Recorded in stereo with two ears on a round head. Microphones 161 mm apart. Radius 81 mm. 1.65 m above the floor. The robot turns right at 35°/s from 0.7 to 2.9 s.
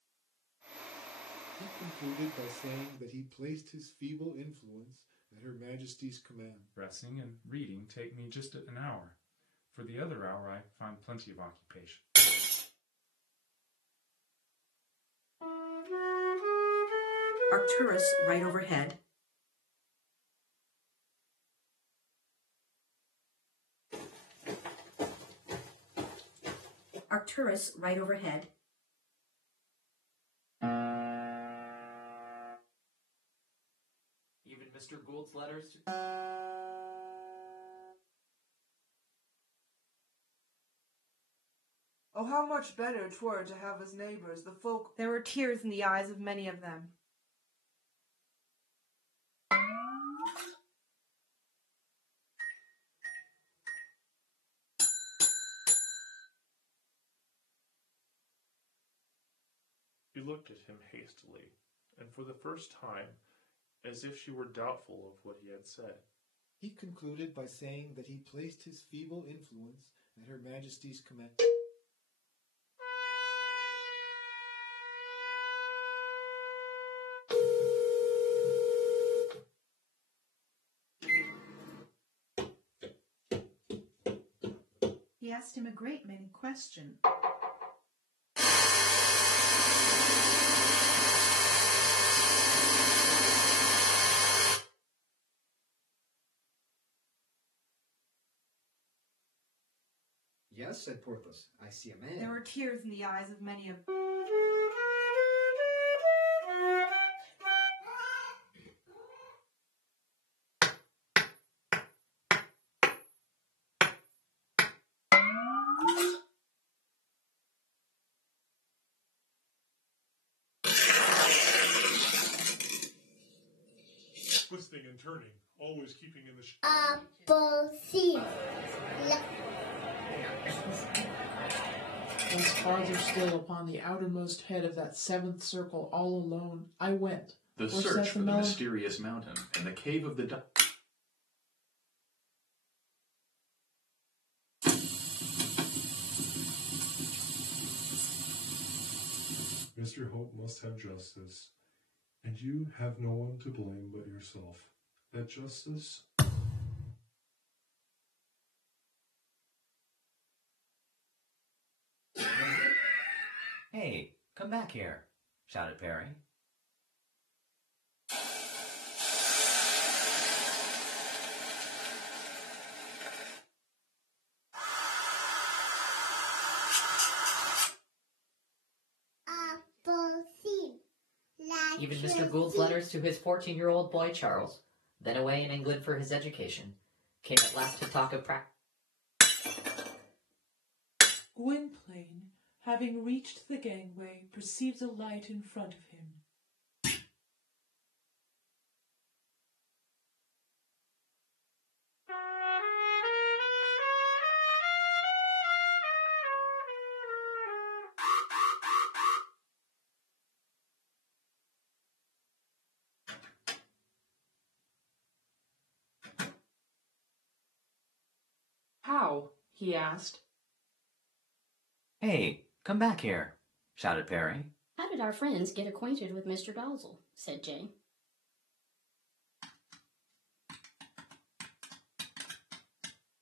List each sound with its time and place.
1.6 s a man speaking: 110° right, 0.8 m; by 6.7 s 65° right, 0.8 m
6.8 s a man speaking: 55° left (ahead or behind), 0.9 m
12.2 s breaking glass: 25° right (ahead or behind), 0.9 m
15.4 s a flute: 35° left (ahead or behind), 2.5 m
17.5 s a woman speaking: 70° left (ahead or behind), 0.7 m
23.9 s footsteps: centre (ahead or behind), 1.9 m; by 27.0 s 40° left (ahead or behind), 2.5 m
27.1 s a woman speaking: 85° left, 1.8 m
30.6 s a piano: 10° right (ahead or behind), 0.6 m
34.5 s a man speaking: 75° left (ahead or behind), 1.8 m
35.9 s a guitar: 15° right (ahead or behind), 0.6 m
42.1 s a woman speaking: 15° left (ahead or behind), 1.1 m
45.0 s a woman speaking: 5° right (ahead or behind), 0.5 m
49.5 s a bell: 10° right (ahead or behind), 0.8 m
52.4 s a microwave: 20° right (ahead or behind), 0.7 m
54.8 s a buzzer: 50° left (ahead or behind), 1.3 m
60.1 s a man speaking: 60° left (ahead or behind), 0.8 m
66.6 s a man speaking: 35° left (ahead or behind), 0.8 m
71.4 s a cowbell: 25° right (ahead or behind), 1.0 m
72.8 s a trumpet: 60° left (ahead or behind), 0.8 m
77.3 s a phone ringing: 15° right (ahead or behind), 1.2 m
81.0 s a microwave: 60° left (ahead or behind), 1.0 m
82.4 s running footsteps: 15° right (ahead or behind), 1.7 m; by 85.0 s 35° left (ahead or behind), 1.9 m
85.2 s a woman speaking: 45° right (ahead or behind), 0.7 m
87.0 s tapping: 45° left (ahead or behind), 2 m
88.4 s a drill: 5° left (ahead or behind), 1.0 m
100.5 s a man speaking: 35° right (ahead or behind), 1.1 m
102.2 s a woman speaking: 40° left (ahead or behind), 2.0 m
103.9 s a flute: 15° right (ahead or behind), 1.1 m
107.8 s a cat meowing: 50° left (ahead or behind), 2 m
110.6 s hammering: 10° right (ahead or behind), 0.7 m
115.1 s a bell: 55° left (ahead or behind), 1.2 m
120.6 s tearing paper: 45° left (ahead or behind), 0.9 m
124.5 s a man speaking: 65° left (ahead or behind), 1.4 m
126.6 s singing: 45° left (ahead or behind), 0.7 m
128.2 s a dropped coin: 10° left (ahead or behind), 1.5 m
132.3 s a woman speaking: 30° left (ahead or behind), 0.9 m
137.6 s a man speaking: centre (ahead or behind), 1.2 m
139.4 s crushing: 35° right (ahead or behind), 1.5 m
144.6 s a running tap: 30° right (ahead or behind), 0.6 m
149.8 s a man speaking: 60° left (ahead or behind), 2 m
156.2 s a thud: 15° left (ahead or behind), 1.9 m
162.2 s laughter: 35° left (ahead or behind), 0.7 m
163.7 s a man speaking: 40° right (ahead or behind), 0.7 m
168.1 s a hiss: 5° left (ahead or behind), 0.9 m
174.5 s a hair dryer: 20° right (ahead or behind), 0.8 m
176.7 s a camera shutter: 55° left (ahead or behind), 2 m
179.3 s singing: 50° right (ahead or behind), 0.6 m
181.8 s a man speaking: 30° left (ahead or behind), 1.5 m
187.4 s breaking glass: centre (ahead or behind), 1.1 m
191.4 s a woman speaking: 40° left (ahead or behind), 1.1 m
196.8 s a clunk: 45° left (ahead or behind), 0.9 m
202.1 s a trumpet: 45° left (ahead or behind), 0.6 m
208.0 s an alarm: 70° left (ahead or behind), 1.8 m
213.1 s a microwave: 75° left (ahead or behind), 1.8 m
218.8 s a woman speaking: 25° right (ahead or behind), 1.0 m
222.0 s a man speaking: 5° right (ahead or behind), 0.6 m
224.8 s a woman speaking: 30° right (ahead or behind), 0.7 m
229.4 s tapping: 15° right (ahead or behind), 1.0 m